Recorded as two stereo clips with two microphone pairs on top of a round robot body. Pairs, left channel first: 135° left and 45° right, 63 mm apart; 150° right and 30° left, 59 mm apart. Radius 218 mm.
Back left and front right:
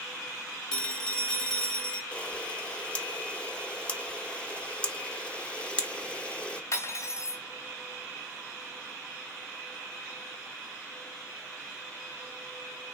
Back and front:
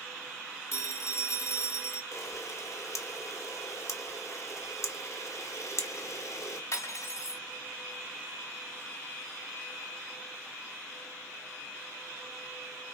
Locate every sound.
0.7 s a phone ringing: 145° right, 1.3 m
2.1 s a camera shutter: 150° right, 1.5 m
6.7 s cutlery clinking: straight behind, 2 m